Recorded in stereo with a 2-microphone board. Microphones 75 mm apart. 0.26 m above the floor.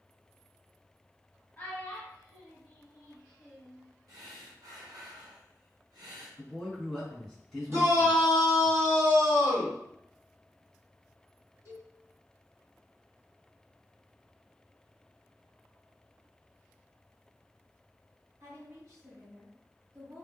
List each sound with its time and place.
1.6 s a child speaking: 25° left (ahead or behind), 0.9 m; by 3.8 s 60° right (ahead or behind), 1.6 m
4.1 s breathing: 70° right (ahead or behind), 0.9 m
6.4 s a man speaking: 5° left (ahead or behind), 1.2 m
7.7 s a shout: 35° right (ahead or behind), 1.5 m
11.7 s a cowbell: 35° right (ahead or behind), 1.7 m
18.4 s a woman speaking: 45° right (ahead or behind), 1.6 m